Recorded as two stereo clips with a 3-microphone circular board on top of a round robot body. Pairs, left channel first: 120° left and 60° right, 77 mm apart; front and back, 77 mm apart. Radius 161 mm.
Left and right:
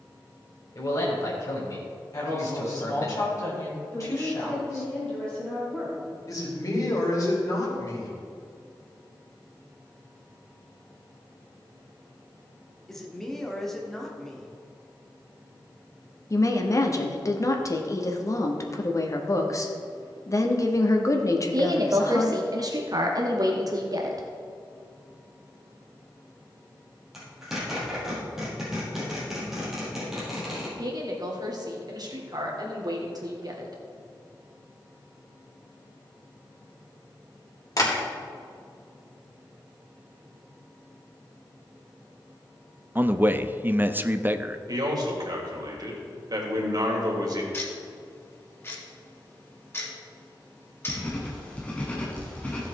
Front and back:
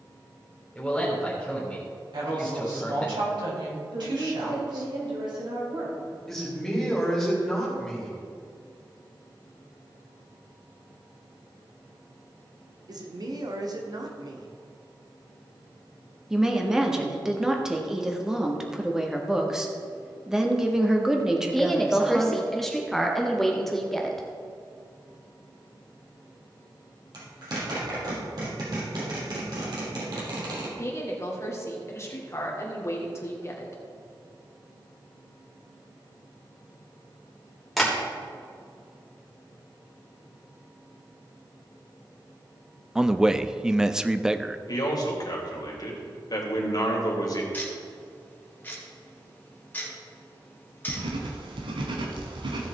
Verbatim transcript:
It will end by killing me. Add He's also a too small perfect. chopped onion, The two food can be shallots. dangerous in our work. Is it me or is it not me? Is it me or is it not me? You may imagine it did not take Edith long to put away her books. Then, giving her good-natured Paying a governess nickel a for a hug. seat in a streetcar and then waiting till you get it. Paying a nickel for a seat in a streetcar and then waiting till you get it. On the way, he met three beggars. He also calculated that when Narva was in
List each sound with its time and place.
0.8 s a man speaking: 80° left, 3.5 m
2.1 s a woman speaking: 165° left, 4 m
3.9 s a woman speaking: 165° right, 3 m
6.3 s a man speaking: 85° left, 3.5 m
12.9 s a man speaking: 155° right, 1.6 m
16.3 s a woman speaking: 100° left, 1.6 m
21.5 s a woman speaking: 85° right, 1.1 m
27.1 s a zipper: 145° right, 4 m
30.8 s a woman speaking: 45° right, 2.5 m
37.8 s tapping: 90° left, 3.5 m
43.0 s a man speaking: 105° right, 0.7 m
44.7 s a man speaking: 30° right, 2.5 m
47.5 s ticking: 65° left, 2.5 m
50.9 s writing: 165° right, 1.1 m